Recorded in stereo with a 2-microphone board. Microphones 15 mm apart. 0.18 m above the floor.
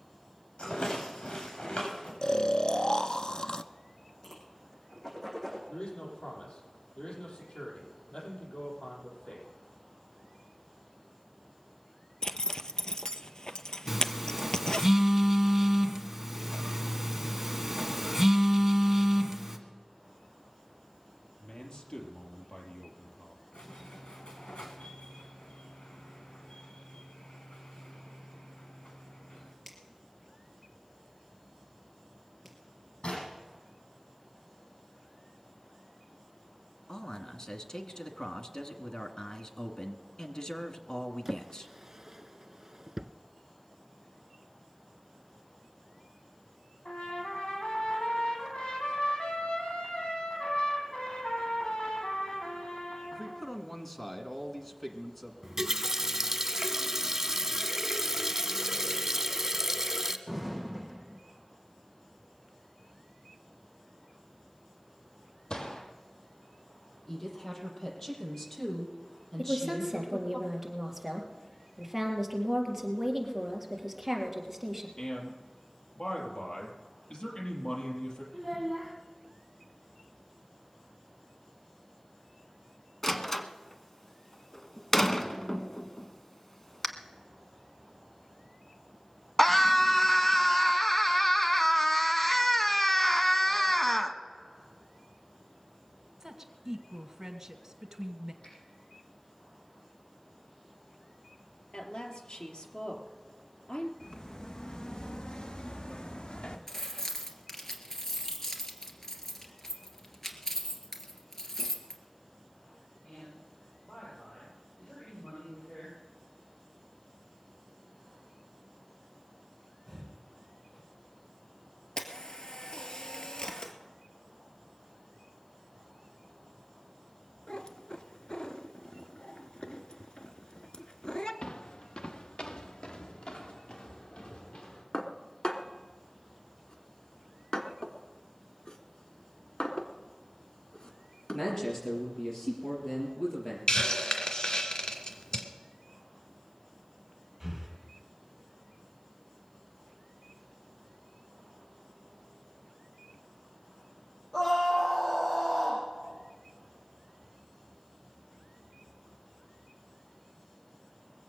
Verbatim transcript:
There is no promise. There is no security. Nothing to go upon but faith. Man stood a moment by the open hall. All on us as takes to the cross does it with our eyes open and deserves all we get. If we put on one side all these figments of Edith had her pet chickens, too. And it was sunset when we arrived in Rossville, and found Mister Morganson waiting for us with his carriage at the station. And, by the by, is there any money in the affair? Equal friendships between men. At last she spoke. I... And, by the by, is there any money in there? Manchester will be a seaport then with a bank.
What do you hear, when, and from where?
0.6 s a rattle: 90° left, 7.5 m
2.2 s snoring: 50° left (ahead or behind), 0.5 m
4.2 s a whoosh: 30° left (ahead or behind), 5.5 m
5.7 s a man speaking: 70° left (ahead or behind), 6.5 m
12.2 s a zipper: 50° left (ahead or behind), 0.6 m
13.9 s a phone buzzing: 15° right (ahead or behind), 1.4 m
21.4 s a man speaking: 60° left (ahead or behind), 3.5 m
23.5 s a squeak: 75° left (ahead or behind), 3 m
29.6 s a finger snap: 10° left (ahead or behind), 4 m
33.0 s knocking: 80° left, 6.5 m
36.9 s a man speaking: 45° left (ahead or behind), 1.7 m
41.2 s a drawer: 20° right (ahead or behind), 0.5 m
46.9 s a trumpet: 75° left (ahead or behind), 3.5 m
53.1 s a man speaking: 15° left (ahead or behind), 2.0 m
55.4 s a running tap: 25° right (ahead or behind), 0.9 m
60.3 s an explosion: 10° left (ahead or behind), 4.5 m
65.5 s a gunshot: 65° left (ahead or behind), 3 m
67.1 s a woman speaking: 30° left (ahead or behind), 5.5 m
69.4 s a woman speaking: centre (ahead or behind), 3.5 m
75.0 s a man speaking: 60° left (ahead or behind), 5 m
78.3 s a child speaking: 20° left (ahead or behind), 4 m
83.0 s a door slam: 25° left (ahead or behind), 1.2 m
89.4 s a scream: 20° left (ahead or behind), 1.3 m
96.2 s a woman speaking: 30° right (ahead or behind), 1.6 m
98.4 s a finger snap: 70° left (ahead or behind), 8 m
101.7 s a woman speaking: 65° left (ahead or behind), 3.5 m
104.0 s footsteps: 50° left (ahead or behind), 2.0 m; by 106.6 s 85° left, 2.5 m
106.7 s keys jangling: 30° left (ahead or behind), 2 m
113.0 s a man speaking: 80° left, 9 m
119.9 s breathing: 20° left (ahead or behind), 3.5 m
122.0 s a camera shutter: 55° left (ahead or behind), 1.9 m
127.5 s a cat meowing: 65° left (ahead or behind), 1.2 m
131.4 s footsteps: 75° left (ahead or behind), 0.9 m; by 134.8 s 80° left, 4.5 m
134.9 s dishes clattering: 55° left (ahead or behind), 1.6 m
141.3 s a man speaking: 35° left (ahead or behind), 4 m
143.7 s a hiss: 50° left (ahead or behind), 2.0 m
147.4 s breathing: 5° right (ahead or behind), 5.5 m
154.3 s a scream: 40° left (ahead or behind), 5 m